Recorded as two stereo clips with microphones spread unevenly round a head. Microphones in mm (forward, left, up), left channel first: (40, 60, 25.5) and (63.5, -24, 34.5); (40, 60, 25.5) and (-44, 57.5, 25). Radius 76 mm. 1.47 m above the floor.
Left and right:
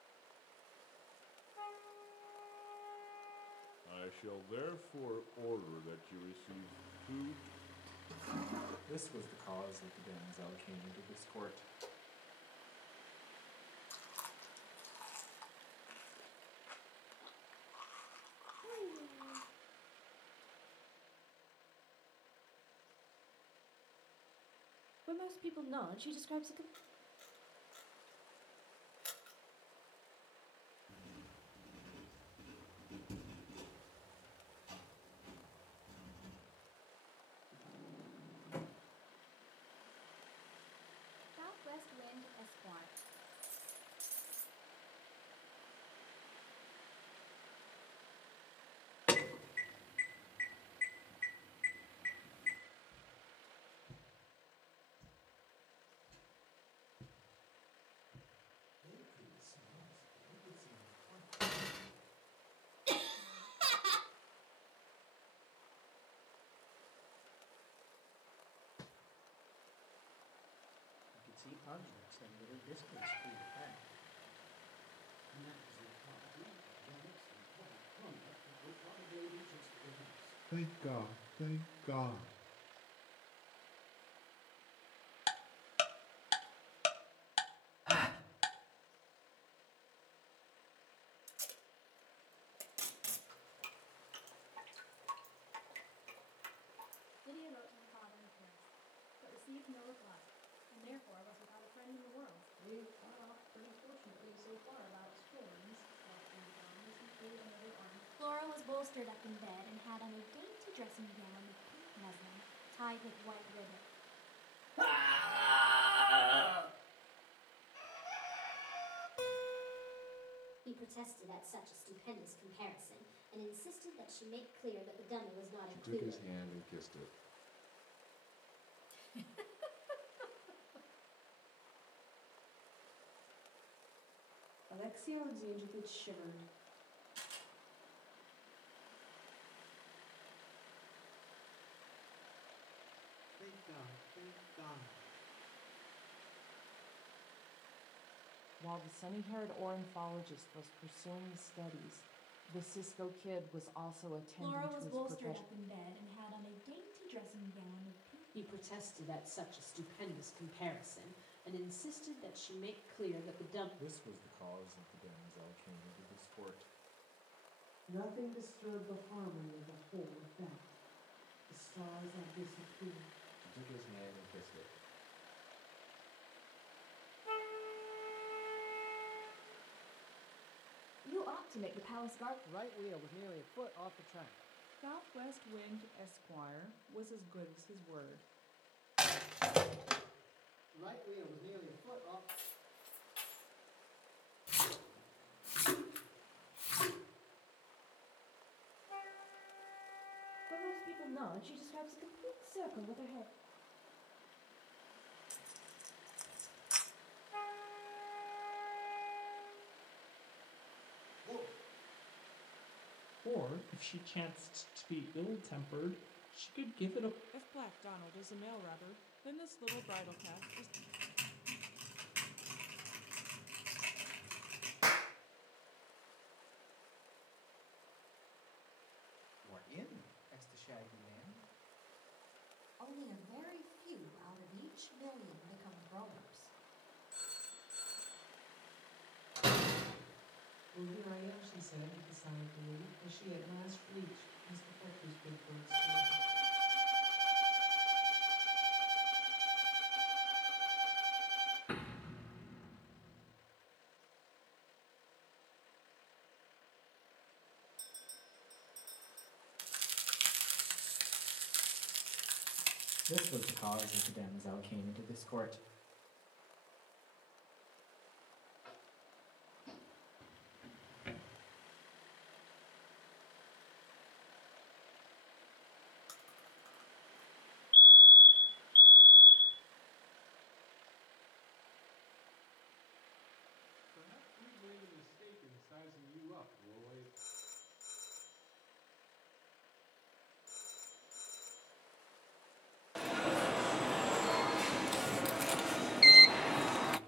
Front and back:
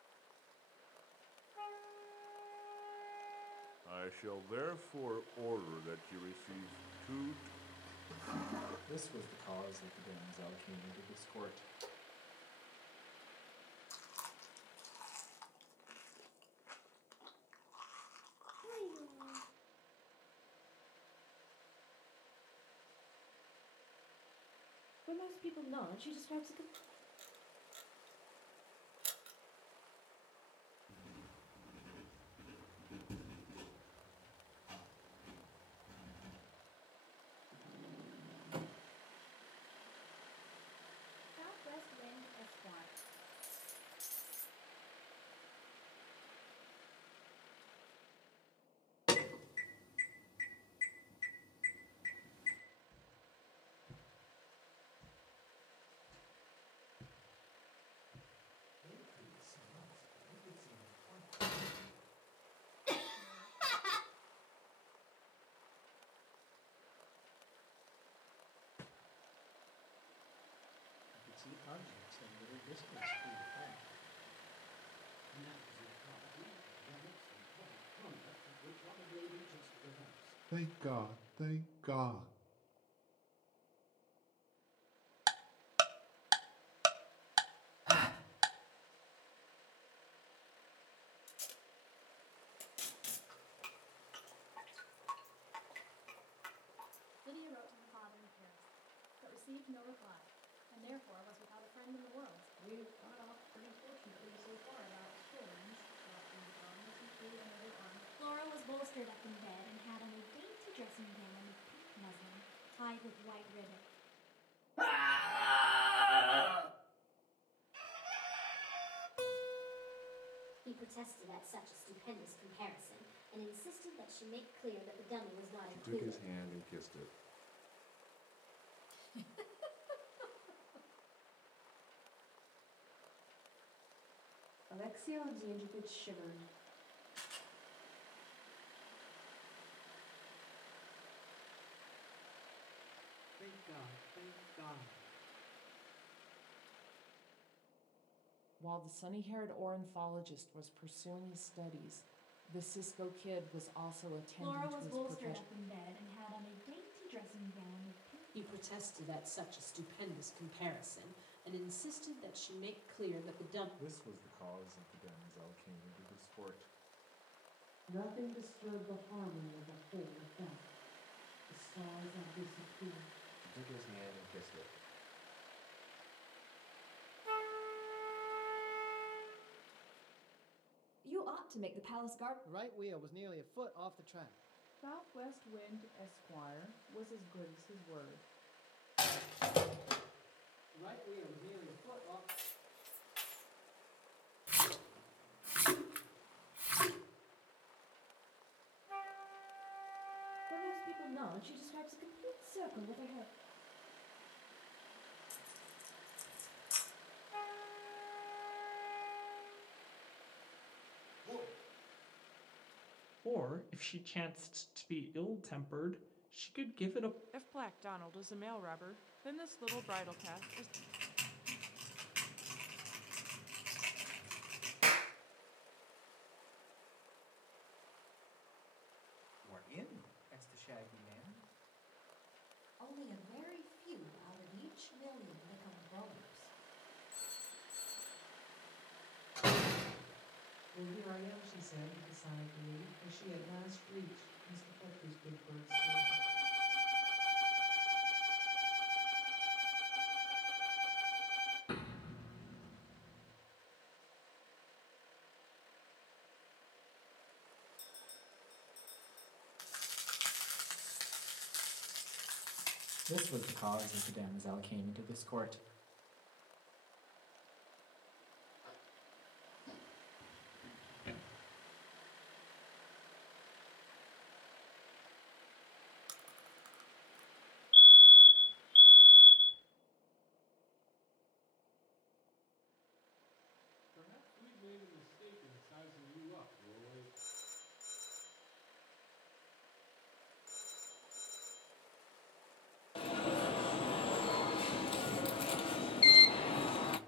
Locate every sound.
1.6 s a flute: 70° left, 3 m
3.9 s a man speaking: 120° left, 0.6 m
6.5 s a toilet flushing: 105° right, 1.0 m
8.9 s a man speaking: 40° left, 1.9 m
11.8 s a splash: 175° left, 1.5 m
13.9 s chewing: 45° left, 0.6 m
18.6 s a child speaking: 80° right, 0.6 m
25.1 s a woman speaking: 45° right, 1.0 m
26.7 s a camera shutter: 175° right, 1.1 m
30.9 s writing: 105° right, 7 m
37.5 s a sliding door: 170° left, 0.7 m
41.4 s a woman speaking: 50° right, 1.0 m
43.0 s a dropped coin: 85° right, 0.8 m
49.1 s an alarm: 35° left, 1.7 m
52.9 s a whoosh: 105° right, 0.9 m
58.8 s a man speaking: 85° right, 5 m
61.3 s a door slam: 20° left, 2.5 m
62.9 s laughter: 75° right, 0.8 m
68.8 s a whoosh: 65° left, 0.7 m
71.1 s a man speaking: 45° left, 1.8 m
73.0 s a cat meowing: 85° left, 2 m
75.3 s a man speaking: 80° right, 5 m
80.5 s a man speaking: 145° left, 0.7 m
85.3 s ticking: 135° left, 0.6 m
87.9 s a gasp: 150° right, 1.0 m
91.3 s tape being pulled: 20° right, 2.5 m
93.3 s dripping: 90° right, 1.9 m
97.2 s a woman speaking: 150° left, 3 m
102.6 s a woman speaking: 100° right, 6 m
108.2 s a woman speaking: 30° right, 1.9 m
114.8 s a scream: 85° right, 3 m
117.7 s a bird: 175° left, 0.8 m
119.2 s a guitar: 60° left, 4 m
120.7 s a woman speaking: 120° right, 4.5 m
125.7 s a man speaking: 60° left, 1.0 m
128.9 s a giggle: 35° left, 2.5 m
134.7 s a woman speaking: 110° right, 3.5 m
137.2 s a camera shutter: 85° right, 4.5 m
143.4 s a man speaking: 60° left, 4 m
148.6 s a woman speaking: 160° right, 0.9 m
154.4 s a woman speaking: 105° right, 2.5 m
158.3 s a woman speaking: 170° left, 3.5 m
163.8 s a man speaking: 110° right, 1.2 m
167.9 s a woman speaking: 110° right, 4 m
173.4 s a man speaking: 115° left, 1.5 m
177.2 s a flute: 155° left, 1.2 m
181.0 s a woman speaking: straight behind, 1.6 m
182.4 s a man speaking: 175° left, 0.5 m
184.8 s a woman speaking: 60° right, 0.6 m
189.0 s a rattle: straight ahead, 1.2 m
190.7 s a man speaking: 50° right, 4 m
192.3 s keys jangling: 85° left, 2 m
194.5 s a splash: 115° left, 1.7 m
198.9 s a flute: 110° left, 3 m
200.5 s a woman speaking: 155° right, 1.6 m
205.3 s tearing paper: 5° left, 1.0 m
207.3 s a flute: 50° left, 1.8 m
211.2 s a shout: 130° right, 5 m
213.2 s a woman speaking: 80° left, 1.0 m
217.3 s a woman speaking: 105° left, 0.6 m
219.7 s typing on a keyboard: 110° right, 1.3 m
224.8 s a clap: 140° right, 0.9 m
229.4 s a man speaking: 65° left, 2.5 m
232.8 s a woman speaking: 35° right, 3.5 m
237.1 s a phone ringing: 5° left, 1.5 m
239.3 s a door slam: 75° right, 5 m
240.7 s a woman speaking: 65° right, 6.5 m
245.7 s a violin: 70° right, 0.9 m
251.7 s an explosion: 35° left, 1.7 m
257.8 s a bell: 35° right, 3 m
259.6 s a crack: 65° right, 1.0 m
263.1 s a man speaking: 155° left, 1.8 m
268.6 s tapping: 25° left, 2.5 m
270.2 s a drawer: straight ahead, 3 m
276.1 s chewing: 170° left, 0.8 m
277.7 s a fire alarm: 70° left, 0.6 m
283.9 s a man speaking: 30° right, 3 m
287.2 s a phone ringing: 50° left, 1.7 m
292.9 s an alarm: 15° left, 0.8 m